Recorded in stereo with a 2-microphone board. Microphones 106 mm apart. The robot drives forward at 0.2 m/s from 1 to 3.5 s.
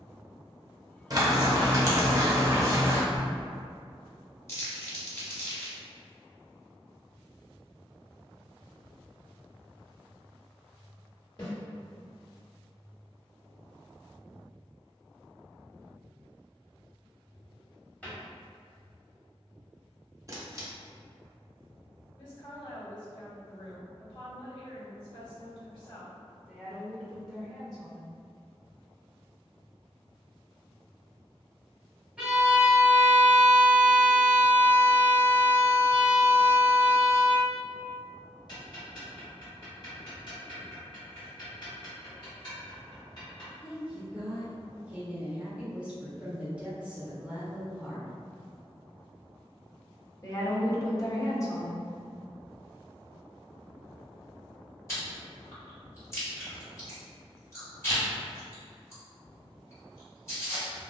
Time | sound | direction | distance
1.1 | frying | 35° right (ahead or behind) | 0.5 m
3.1 | a whoosh | 10° left (ahead or behind) | 0.9 m
4.5 | crumpling | 25° left (ahead or behind) | 0.7 m
11.4 | a snare drum | 50° left (ahead or behind) | 1.4 m
18.0 | a cupboard door | 15° left (ahead or behind) | 1.2 m
20.3 | a camera shutter | 30° right (ahead or behind) | 0.6 m
22.2 | a woman speaking | 50° left (ahead or behind) | 1.8 m
26.5 | a woman speaking | 5° left (ahead or behind) | 0.5 m
32.2 | a violin | 10° right (ahead or behind) | 1.0 m
38.5 | ticking | 45° left (ahead or behind) | 1.5 m
43.6 | a woman speaking | 10° right (ahead or behind) | 0.6 m
50.2 | a woman speaking | 30° left (ahead or behind) | 0.6 m
54.9 | chewing | 30° left (ahead or behind) | 1.8 m